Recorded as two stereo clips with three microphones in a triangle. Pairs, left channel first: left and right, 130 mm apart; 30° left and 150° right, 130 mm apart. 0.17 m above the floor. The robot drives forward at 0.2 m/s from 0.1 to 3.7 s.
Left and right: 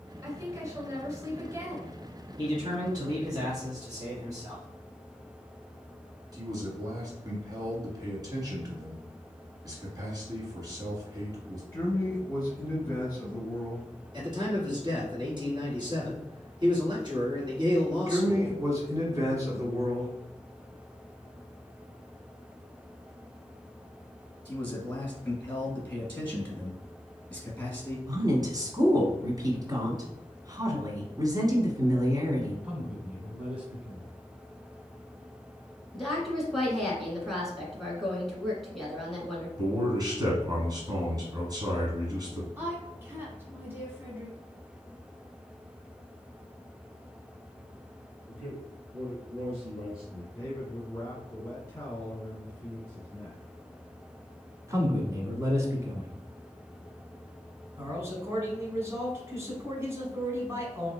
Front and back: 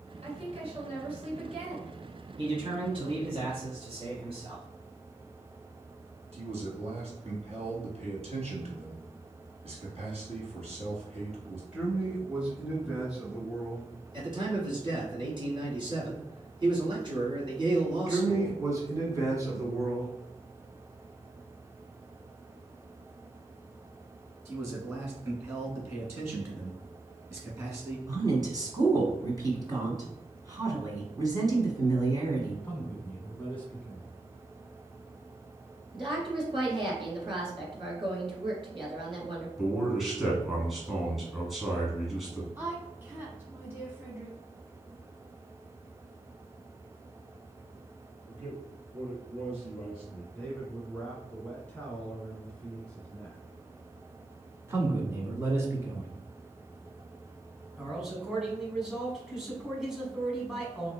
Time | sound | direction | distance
0.2 | a woman speaking | 145° right | 2.0 m
2.4 | a man speaking | 125° right | 1.3 m
6.3 | a man speaking | 140° right | 2.0 m
11.7 | a man speaking | 150° left | 1.9 m
14.1 | a man speaking | 120° right | 2.0 m
18.1 | a man speaking | 120° right | 1.6 m
24.4 | a man speaking | 155° left | 1.9 m
28.1 | a woman speaking | 120° right | 1.3 m
32.6 | a man speaking | 25° right | 1.2 m
35.9 | a woman speaking | straight behind | 1.8 m
39.6 | a man speaking | 65° right | 1.3 m
42.6 | a woman speaking | 120° right | 1.1 m
48.3 | a man speaking | 165° right | 1.9 m
50.4 | a man speaking | 95° left | 1.4 m
54.7 | a man speaking | 120° right | 1.0 m
57.8 | a man speaking | 70° right | 1.3 m